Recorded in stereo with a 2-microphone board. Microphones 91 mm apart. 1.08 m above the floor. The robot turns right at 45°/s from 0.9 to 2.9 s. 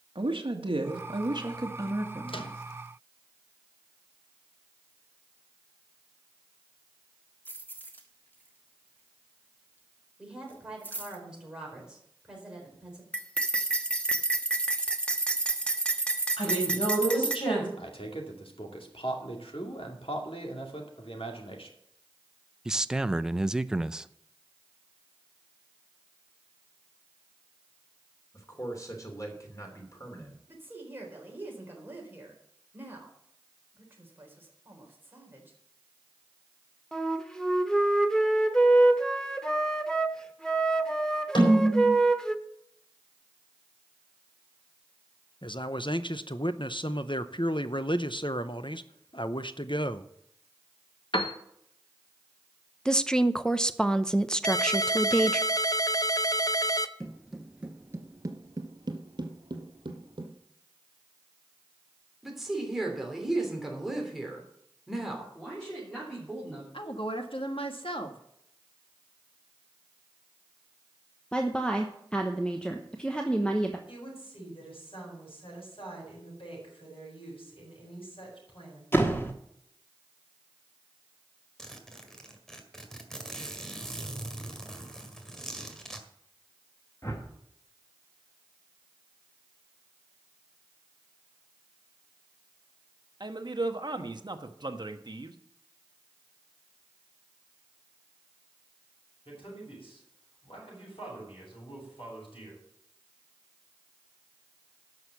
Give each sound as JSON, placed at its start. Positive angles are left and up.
{"t": 0.1, "sound": "a woman speaking", "azimuth_deg": -75, "distance_m": 1.8}
{"t": 2.3, "sound": "a microwave", "side_deg": 70, "distance_m": 1.1}
{"t": 7.5, "sound": "keys jangling", "side_deg": 20, "distance_m": 1.7}
{"t": 10.2, "sound": "a woman speaking", "side_deg": -10, "distance_m": 5.0}
{"t": 13.1, "sound": "cutlery clinking", "side_deg": 10, "distance_m": 1.1}
{"t": 16.4, "sound": "a woman speaking", "side_deg": 70, "distance_m": 6.5}
{"t": 17.8, "sound": "a man speaking", "side_deg": 80, "distance_m": 2.5}
{"t": 22.6, "sound": "a man speaking", "side_deg": -5, "distance_m": 0.5}
{"t": 28.3, "sound": "a man speaking", "side_deg": 35, "distance_m": 2.5}
{"t": 30.5, "sound": "a woman speaking", "side_deg": -25, "distance_m": 4.0}
{"t": 36.9, "sound": "a flute", "side_deg": 10, "distance_m": 0.9}
{"t": 41.4, "sound": "a snare drum", "side_deg": 60, "distance_m": 4.5}
{"t": 45.4, "sound": "a man speaking", "side_deg": 60, "distance_m": 0.6}
{"t": 51.1, "sound": "a piano", "side_deg": 60, "distance_m": 1.0}
{"t": 52.9, "sound": "a woman speaking", "side_deg": 5, "distance_m": 0.7}
{"t": 54.4, "sound": "a ringtone", "side_deg": 40, "distance_m": 0.5}
{"t": 57.0, "sound": "footsteps", "side_deg": 10, "distance_m": 1.3}
{"t": 62.2, "sound": "a woman speaking", "side_deg": -5, "distance_m": 3.0}
{"t": 65.3, "sound": "a man speaking", "side_deg": 5, "distance_m": 3.5}
{"t": 66.7, "sound": "a woman speaking", "side_deg": 70, "distance_m": 1.5}
{"t": 71.3, "sound": "a woman speaking", "side_deg": 10, "distance_m": 0.9}
{"t": 73.9, "sound": "a woman speaking", "side_deg": 75, "distance_m": 7.0}
{"t": 78.9, "sound": "a door slam", "side_deg": 25, "distance_m": 1.4}
{"t": 81.6, "sound": "a zipper", "side_deg": 5, "distance_m": 1.8}
{"t": 87.0, "sound": "a whoosh", "side_deg": 35, "distance_m": 2.0}
{"t": 93.2, "sound": "a man speaking", "side_deg": -50, "distance_m": 1.2}
{"t": 99.2, "sound": "a man speaking", "side_deg": 75, "distance_m": 7.0}